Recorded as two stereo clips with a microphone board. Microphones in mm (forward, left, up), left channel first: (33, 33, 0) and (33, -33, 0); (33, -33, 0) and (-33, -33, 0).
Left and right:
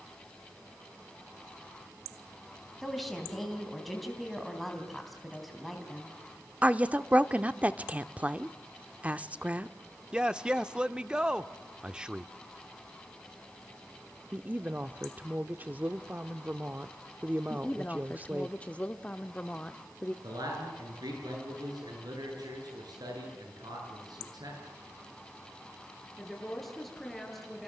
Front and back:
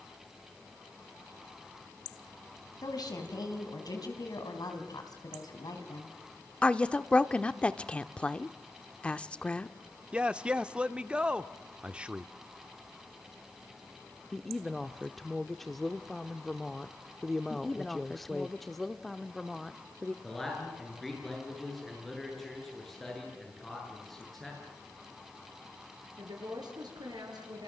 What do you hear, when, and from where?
2.8 s a woman speaking: straight ahead, 4 m
6.6 s a woman speaking: 50° right, 0.7 m
10.1 s a man speaking: 140° right, 0.8 m
14.3 s a woman speaking: 85° right, 0.7 m
17.5 s a woman speaking: 80° left, 0.7 m
20.2 s a man speaking: 85° right, 8 m
26.2 s a woman speaking: straight behind, 7 m